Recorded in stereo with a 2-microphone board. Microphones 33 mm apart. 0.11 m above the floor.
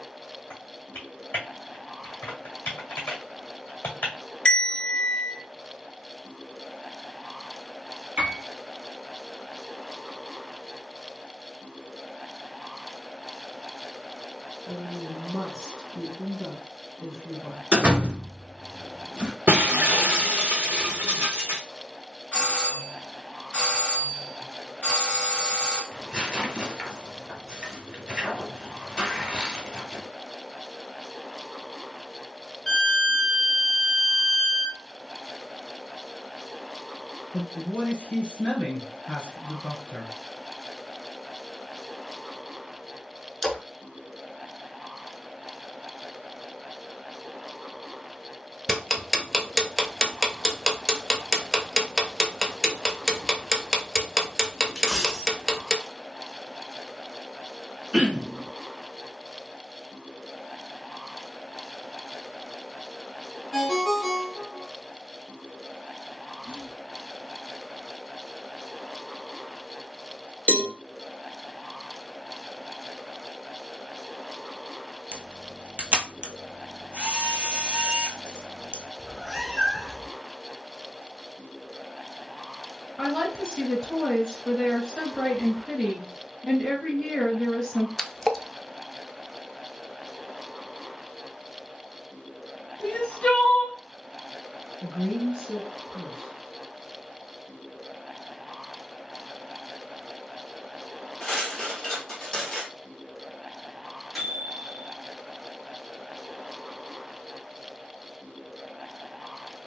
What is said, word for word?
And you must open up this device. But what is he smelling? Asked the doctor. I like to see the toys, for they are so bright and pretty, and every year there is some... Please stop! A green silk purse.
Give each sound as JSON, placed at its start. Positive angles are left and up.
{"t": 0.5, "sound": "typing on a keyboard", "side_deg": 65, "distance_m": 1.6}
{"t": 4.5, "sound": "a bell", "side_deg": 30, "distance_m": 2.0}
{"t": 8.2, "sound": "a piano", "side_deg": -50, "distance_m": 1.1}
{"t": 14.7, "sound": "a woman speaking", "side_deg": -10, "distance_m": 1.2}
{"t": 17.7, "sound": "a door slam", "side_deg": -35, "distance_m": 1.3}
{"t": 19.5, "sound": "breaking glass", "side_deg": -70, "distance_m": 1.5}
{"t": 22.3, "sound": "a doorbell", "side_deg": 25, "distance_m": 2.5}
{"t": 25.9, "sound": "tearing paper", "side_deg": -25, "distance_m": 1.4}
{"t": 32.7, "sound": "a violin", "side_deg": 5, "distance_m": 0.8}
{"t": 37.3, "sound": "a man speaking", "side_deg": 45, "distance_m": 2.0}
{"t": 43.4, "sound": "a splash", "side_deg": 10, "distance_m": 0.7}
{"t": 48.7, "sound": "ticking", "side_deg": 0, "distance_m": 0.8}
{"t": 54.8, "sound": "a dropped coin", "side_deg": 0, "distance_m": 0.7}
{"t": 57.9, "sound": "throat clearing", "side_deg": -15, "distance_m": 1.7}
{"t": 63.5, "sound": "a ringtone", "side_deg": 5, "distance_m": 0.7}
{"t": 66.4, "sound": "whispering", "side_deg": -45, "distance_m": 1.8}
{"t": 70.5, "sound": "a cowbell", "side_deg": 35, "distance_m": 1.0}
{"t": 75.1, "sound": "a camera shutter", "side_deg": -35, "distance_m": 0.9}
{"t": 79.0, "sound": "a cat meowing", "side_deg": -15, "distance_m": 0.6}
{"t": 83.0, "sound": "a woman speaking", "side_deg": 5, "distance_m": 1.2}
{"t": 88.0, "sound": "a splash", "side_deg": 10, "distance_m": 0.5}
{"t": 92.8, "sound": "crying", "side_deg": 35, "distance_m": 0.9}
{"t": 94.8, "sound": "a woman speaking", "side_deg": -25, "distance_m": 1.1}
{"t": 101.2, "sound": "cutlery clinking", "side_deg": 20, "distance_m": 1.5}
{"t": 104.2, "sound": "a microwave", "side_deg": 0, "distance_m": 1.9}